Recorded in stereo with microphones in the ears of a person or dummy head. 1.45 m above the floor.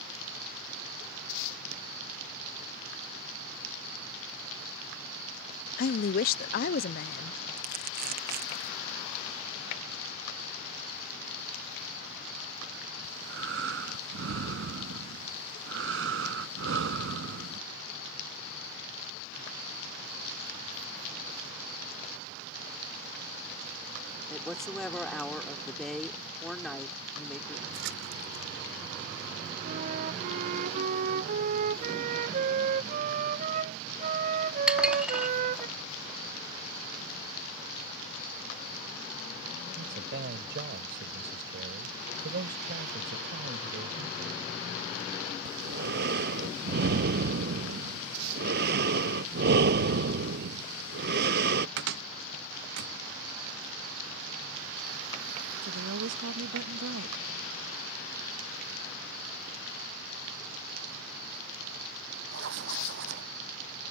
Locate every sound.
5.8 s a woman speaking: 45° left (ahead or behind)
7.6 s crumpling: 40° right (ahead or behind)
13.0 s breathing: 80° right
24.3 s a woman speaking: 10° left (ahead or behind)
27.7 s a splash: 60° right (ahead or behind)
29.6 s a flute: 40° right (ahead or behind)
34.7 s dishes clattering: centre (ahead or behind)
39.8 s a man speaking: 70° right (ahead or behind)
45.5 s breathing: 65° right (ahead or behind)
51.8 s a cupboard door: 65° right (ahead or behind)
55.6 s a woman speaking: 75° right (ahead or behind)
62.3 s writing: 55° right (ahead or behind)